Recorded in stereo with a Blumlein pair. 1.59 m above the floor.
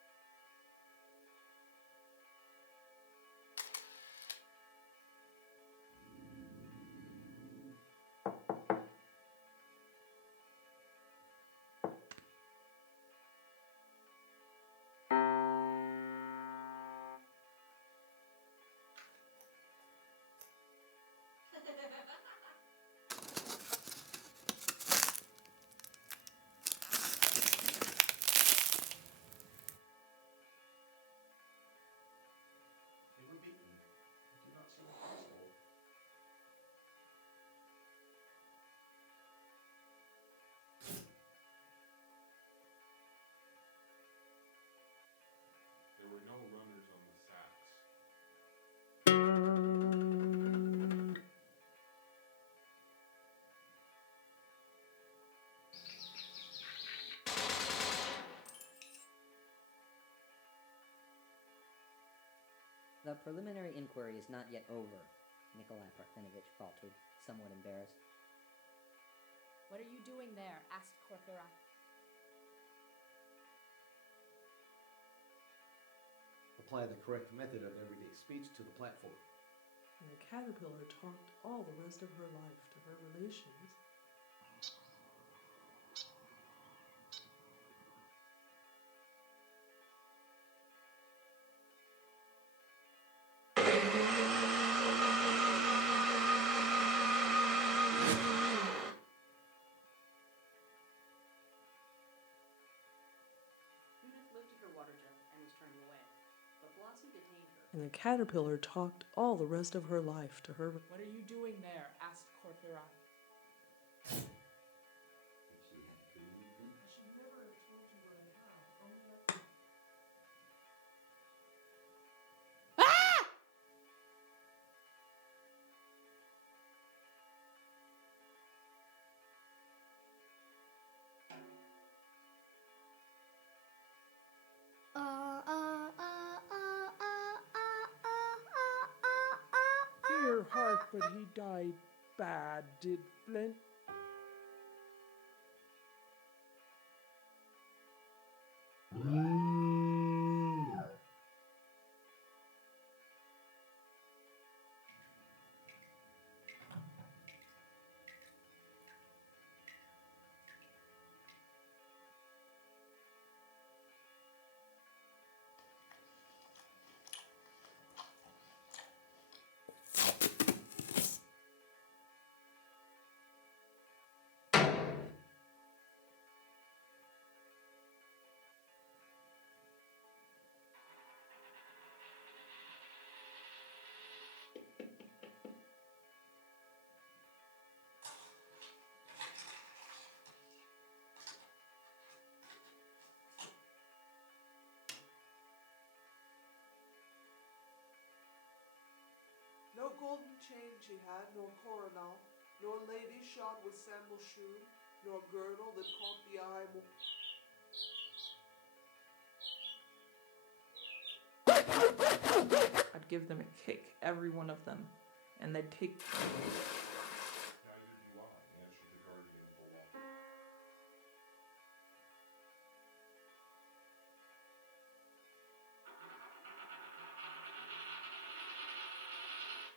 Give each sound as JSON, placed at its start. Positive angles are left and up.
{"t": 3.6, "sound": "a camera shutter", "azimuth_deg": 70, "distance_m": 0.6}
{"t": 5.9, "sound": "snoring", "azimuth_deg": -65, "distance_m": 4.5}
{"t": 8.2, "sound": "knocking", "azimuth_deg": 30, "distance_m": 1.0}
{"t": 12.1, "sound": "snoring", "azimuth_deg": -60, "distance_m": 0.7}
{"t": 15.1, "sound": "a piano", "azimuth_deg": 60, "distance_m": 1.0}
{"t": 18.9, "sound": "scissors", "azimuth_deg": -65, "distance_m": 3.0}
{"t": 21.4, "sound": "laughter", "azimuth_deg": -65, "distance_m": 6.5}
{"t": 23.1, "sound": "crumpling", "azimuth_deg": -10, "distance_m": 0.6}
{"t": 27.1, "sound": "a crack", "azimuth_deg": -35, "distance_m": 0.6}
{"t": 33.2, "sound": "a man speaking", "azimuth_deg": -60, "distance_m": 5.0}
{"t": 34.8, "sound": "a whoosh", "azimuth_deg": -70, "distance_m": 6.0}
{"t": 40.8, "sound": "tearing paper", "azimuth_deg": -55, "distance_m": 2.5}
{"t": 46.0, "sound": "a man speaking", "azimuth_deg": -70, "distance_m": 2.5}
{"t": 49.1, "sound": "a guitar", "azimuth_deg": 60, "distance_m": 0.5}
{"t": 55.7, "sound": "a bird", "azimuth_deg": 50, "distance_m": 1.5}
{"t": 57.3, "sound": "a gunshot", "azimuth_deg": 25, "distance_m": 1.8}
{"t": 63.0, "sound": "a man speaking", "azimuth_deg": 15, "distance_m": 0.7}
{"t": 69.7, "sound": "a woman speaking", "azimuth_deg": -5, "distance_m": 1.3}
{"t": 76.6, "sound": "a man speaking", "azimuth_deg": -55, "distance_m": 1.4}
{"t": 80.0, "sound": "a woman speaking", "azimuth_deg": 40, "distance_m": 1.8}
{"t": 84.4, "sound": "a bird", "azimuth_deg": -40, "distance_m": 0.9}
{"t": 93.6, "sound": "a blender", "azimuth_deg": -20, "distance_m": 2.5}
{"t": 97.9, "sound": "a whoosh", "azimuth_deg": -60, "distance_m": 1.2}
{"t": 104.0, "sound": "a woman speaking", "azimuth_deg": -45, "distance_m": 3.0}
{"t": 107.7, "sound": "a woman speaking", "azimuth_deg": 35, "distance_m": 0.6}
{"t": 110.9, "sound": "a woman speaking", "azimuth_deg": -40, "distance_m": 1.7}
{"t": 114.0, "sound": "tearing paper", "azimuth_deg": -70, "distance_m": 3.5}
{"t": 115.5, "sound": "a man speaking", "azimuth_deg": -50, "distance_m": 3.5}
{"t": 116.8, "sound": "a woman speaking", "azimuth_deg": -65, "distance_m": 6.5}
{"t": 119.3, "sound": "chopping", "azimuth_deg": 65, "distance_m": 0.8}
{"t": 122.8, "sound": "a scream", "azimuth_deg": -45, "distance_m": 0.5}
{"t": 131.3, "sound": "a snare drum", "azimuth_deg": -70, "distance_m": 3.0}
{"t": 134.9, "sound": "singing", "azimuth_deg": -40, "distance_m": 0.9}
{"t": 140.1, "sound": "a woman speaking", "azimuth_deg": 30, "distance_m": 0.5}
{"t": 143.9, "sound": "a piano", "azimuth_deg": -65, "distance_m": 0.9}
{"t": 148.9, "sound": "an alarm", "azimuth_deg": 15, "distance_m": 1.3}
{"t": 154.9, "sound": "dripping", "azimuth_deg": -70, "distance_m": 6.5}
{"t": 165.6, "sound": "chewing", "azimuth_deg": 55, "distance_m": 3.0}
{"t": 169.7, "sound": "tape being pulled", "azimuth_deg": 65, "distance_m": 0.6}
{"t": 174.5, "sound": "a door slam", "azimuth_deg": 25, "distance_m": 1.7}
{"t": 180.7, "sound": "a dropped coin", "azimuth_deg": -55, "distance_m": 4.5}
{"t": 184.6, "sound": "knocking", "azimuth_deg": 30, "distance_m": 2.0}
{"t": 188.0, "sound": "knocking", "azimuth_deg": -65, "distance_m": 5.5}
{"t": 194.9, "sound": "a snare drum", "azimuth_deg": -10, "distance_m": 2.0}
{"t": 199.7, "sound": "a woman speaking", "azimuth_deg": 40, "distance_m": 2.5}
{"t": 205.8, "sound": "a bird", "azimuth_deg": -70, "distance_m": 6.5}
{"t": 211.5, "sound": "scissors", "azimuth_deg": 40, "distance_m": 0.5}
{"t": 212.9, "sound": "a woman speaking", "azimuth_deg": -40, "distance_m": 1.2}
{"t": 216.0, "sound": "a splash", "azimuth_deg": 40, "distance_m": 2.5}
{"t": 217.6, "sound": "a man speaking", "azimuth_deg": -60, "distance_m": 4.5}
{"t": 219.9, "sound": "a piano", "azimuth_deg": -65, "distance_m": 2.5}
{"t": 225.8, "sound": "a dropped coin", "azimuth_deg": -65, "distance_m": 5.5}